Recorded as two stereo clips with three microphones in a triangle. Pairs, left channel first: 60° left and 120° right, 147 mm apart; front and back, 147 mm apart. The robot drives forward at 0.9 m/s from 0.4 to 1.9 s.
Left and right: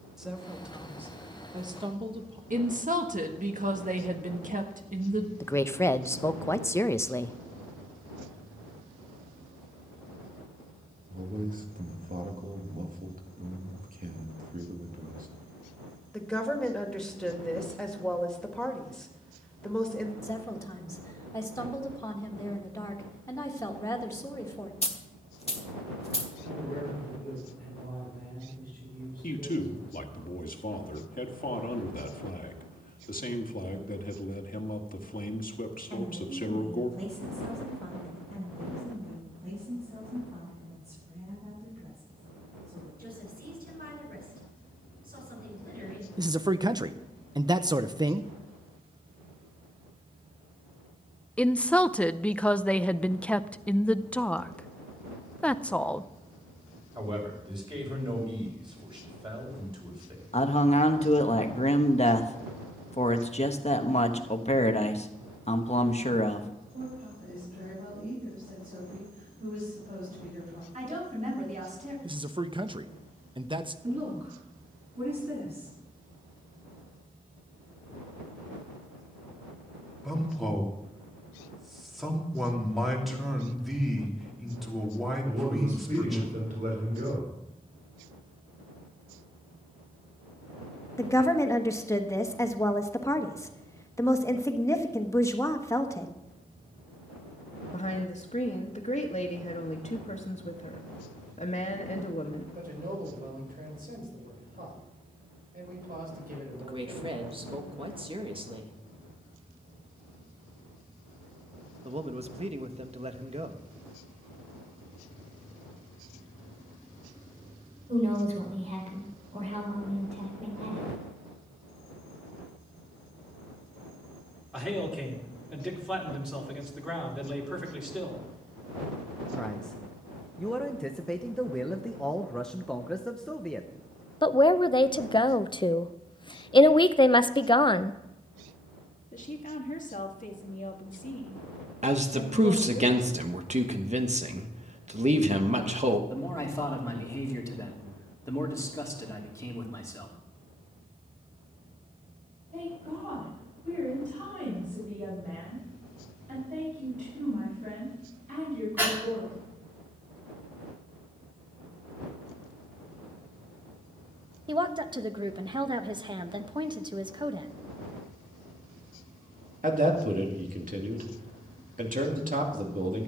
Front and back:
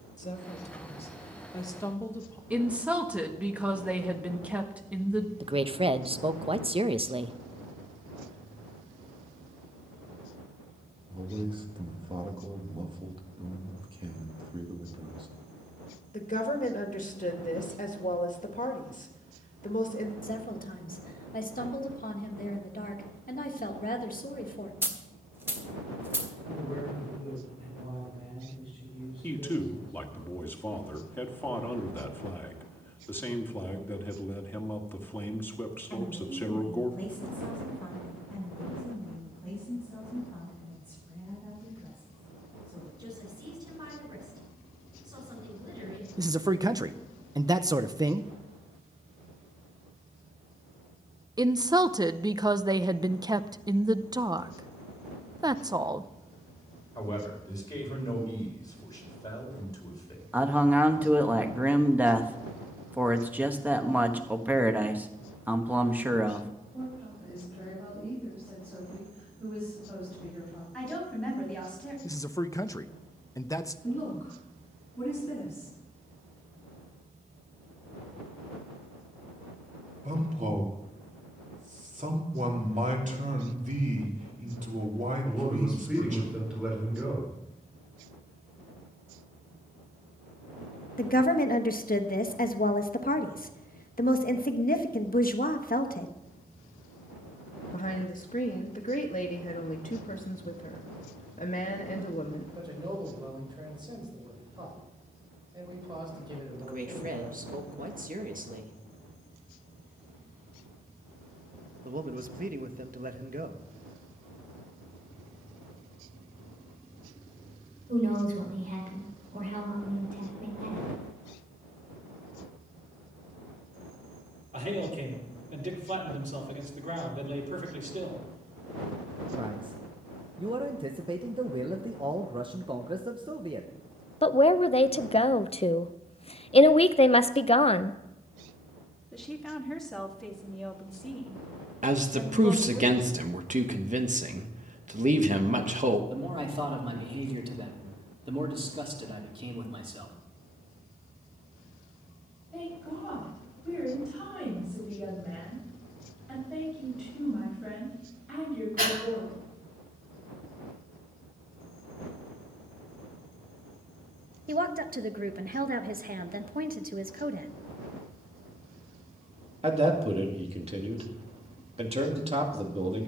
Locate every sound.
0.2 s a woman speaking: 35° right, 2 m; by 2.4 s 70° right, 1.4 m
2.5 s a woman speaking: 100° right, 1.4 m
5.4 s a woman speaking: 130° left, 0.6 m
11.1 s a man speaking: 125° right, 2.0 m
16.1 s a woman speaking: 25° right, 2 m
20.2 s a woman speaking: 10° right, 1.6 m
24.8 s a dropped coin: 105° left, 1.5 m
26.4 s a man speaking: 125° right, 8 m
29.2 s a man speaking: 75° left, 1.6 m
35.9 s a woman speaking: 80° right, 5 m
38.3 s a woman speaking: 85° right, 7.5 m
43.0 s a woman speaking: 120° right, 9 m
46.2 s a man speaking: 145° right, 0.6 m
51.4 s a woman speaking: 135° left, 0.5 m
57.0 s a man speaking: 65° right, 4.5 m
60.3 s a man speaking: 100° left, 1.2 m
66.7 s a woman speaking: 105° right, 6.5 m
70.7 s a woman speaking: 85° right, 6.5 m
72.0 s a man speaking: 70° right, 0.8 m
73.8 s a woman speaking: 75° right, 9 m
80.0 s a man speaking: 150° left, 3 m
85.2 s a man speaking: 95° right, 4.5 m
91.0 s a woman speaking: 10° right, 1.1 m
97.7 s a woman speaking: 25° left, 1.2 m
102.5 s a man speaking: 120° right, 4.5 m
106.6 s a woman speaking: 170° right, 1.6 m
111.8 s a man speaking: 165° right, 1.1 m
117.9 s a woman speaking: 160° right, 4.5 m
124.5 s a man speaking: 155° left, 4 m
129.4 s a man speaking: 145° left, 0.9 m
134.2 s a woman speaking: 20° left, 0.5 m
139.1 s a woman speaking: 85° left, 2 m
141.8 s a man speaking: 155° right, 1.3 m
146.1 s a man speaking: 130° left, 3 m
152.5 s a woman speaking: 95° right, 5.5 m
158.8 s breathing: 165° left, 3 m
164.5 s a woman speaking: straight behind, 0.9 m
169.6 s a man speaking: 135° right, 2.5 m